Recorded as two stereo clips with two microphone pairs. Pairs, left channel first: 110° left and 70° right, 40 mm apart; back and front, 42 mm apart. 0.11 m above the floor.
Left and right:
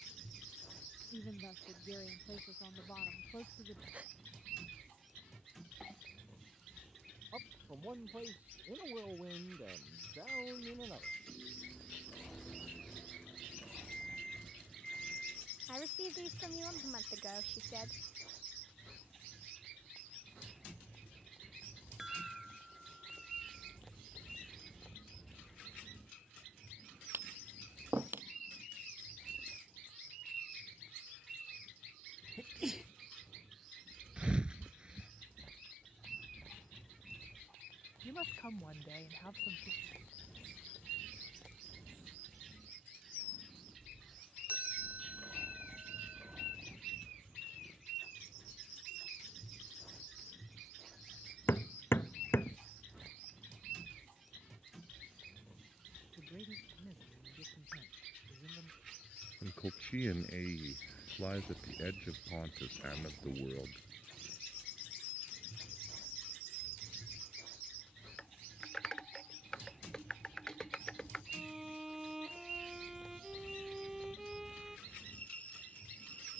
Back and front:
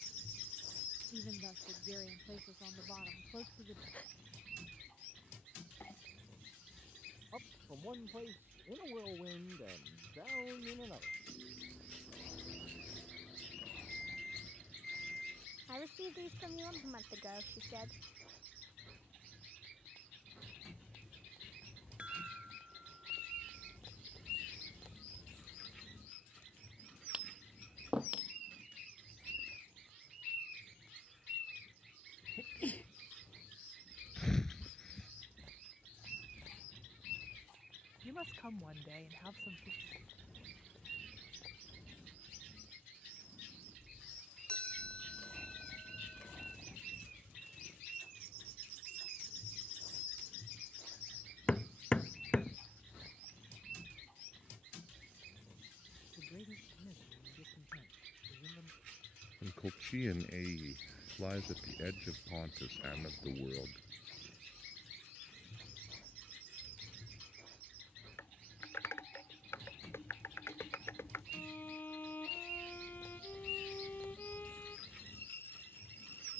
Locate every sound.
1.1 s a woman speaking: 110° left
3.9 s a gasp: 125° right
5.8 s a clink: 150° right
7.3 s a man speaking: 25° right
10.3 s a microwave: 125° left
15.7 s a woman speaking: 25° left
22.0 s a chime: 5° left
27.1 s tapping: 65° right
32.4 s a sneeze: 140° right
34.2 s a thud: 110° right
38.0 s a woman speaking: 80° left
44.5 s a chime: 115° right
51.5 s hammering: 115° left
56.2 s a man speaking: 160° right
57.7 s dripping: 175° left
59.4 s a man speaking: 100° left
68.2 s typing on a keyboard: 175° right
71.3 s a violin: 145° right
74.9 s a bell: 165° left